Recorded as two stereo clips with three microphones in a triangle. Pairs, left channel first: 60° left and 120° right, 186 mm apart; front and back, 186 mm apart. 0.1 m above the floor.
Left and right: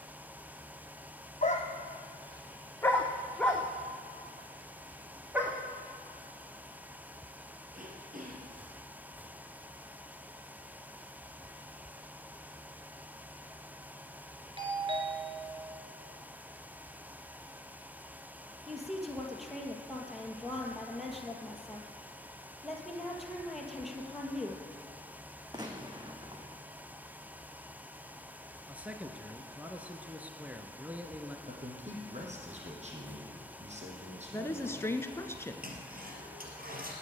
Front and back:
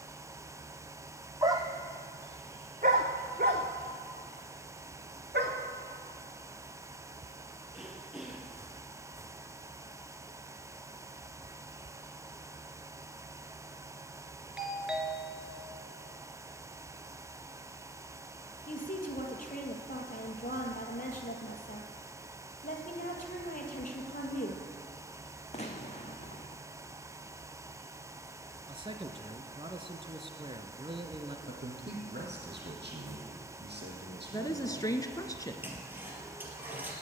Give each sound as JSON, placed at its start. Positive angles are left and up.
{"t": 1.4, "sound": "a dog barking", "azimuth_deg": 105, "distance_m": 1.3}
{"t": 7.7, "sound": "throat clearing", "azimuth_deg": -95, "distance_m": 2.0}
{"t": 14.6, "sound": "a doorbell", "azimuth_deg": -100, "distance_m": 2.0}
{"t": 18.7, "sound": "a woman speaking", "azimuth_deg": -30, "distance_m": 3.0}
{"t": 25.5, "sound": "a gunshot", "azimuth_deg": -50, "distance_m": 1.8}
{"t": 28.7, "sound": "a man speaking", "azimuth_deg": 170, "distance_m": 1.3}
{"t": 31.5, "sound": "a man speaking", "azimuth_deg": -170, "distance_m": 4.0}
{"t": 34.3, "sound": "a woman speaking", "azimuth_deg": 15, "distance_m": 1.1}
{"t": 35.6, "sound": "a toilet flushing", "azimuth_deg": -100, "distance_m": 3.0}